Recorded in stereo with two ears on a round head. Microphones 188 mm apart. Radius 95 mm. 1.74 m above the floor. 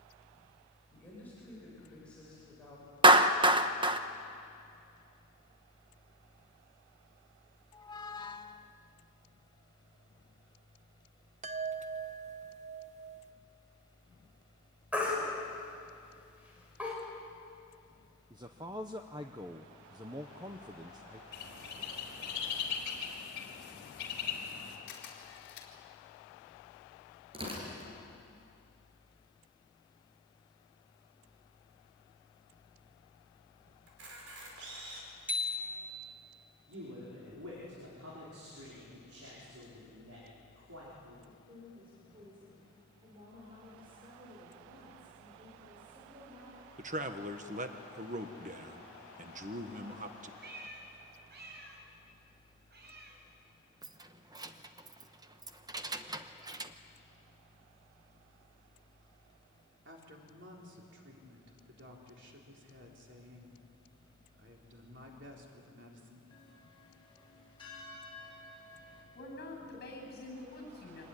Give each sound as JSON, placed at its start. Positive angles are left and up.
{"t": 0.9, "sound": "a woman speaking", "side_deg": 10, "distance_m": 8.5}
{"t": 3.0, "sound": "a clap", "side_deg": -20, "distance_m": 1.0}
{"t": 7.7, "sound": "a squeak", "side_deg": 20, "distance_m": 1.1}
{"t": 11.4, "sound": "a chime", "side_deg": -35, "distance_m": 0.8}
{"t": 14.9, "sound": "a baby crying", "side_deg": -5, "distance_m": 6.0}
{"t": 18.3, "sound": "a man speaking", "side_deg": -20, "distance_m": 0.8}
{"t": 21.3, "sound": "a bird", "side_deg": 55, "distance_m": 4.0}
{"t": 24.9, "sound": "a camera shutter", "side_deg": 60, "distance_m": 4.5}
{"t": 27.3, "sound": "tearing paper", "side_deg": -25, "distance_m": 7.0}
{"t": 33.9, "sound": "a camera shutter", "side_deg": -75, "distance_m": 5.5}
{"t": 35.3, "sound": "a bicycle bell", "side_deg": -10, "distance_m": 2.5}
{"t": 36.7, "sound": "a man speaking", "side_deg": -85, "distance_m": 5.5}
{"t": 41.3, "sound": "a woman speaking", "side_deg": -25, "distance_m": 5.0}
{"t": 46.8, "sound": "a man speaking", "side_deg": -35, "distance_m": 1.4}
{"t": 50.4, "sound": "a cat meowing", "side_deg": -55, "distance_m": 5.0}
{"t": 53.8, "sound": "keys jangling", "side_deg": -20, "distance_m": 0.8}
{"t": 59.9, "sound": "a woman speaking", "side_deg": -55, "distance_m": 4.0}
{"t": 66.3, "sound": "a bell", "side_deg": 25, "distance_m": 7.5}
{"t": 69.2, "sound": "a woman speaking", "side_deg": 50, "distance_m": 9.5}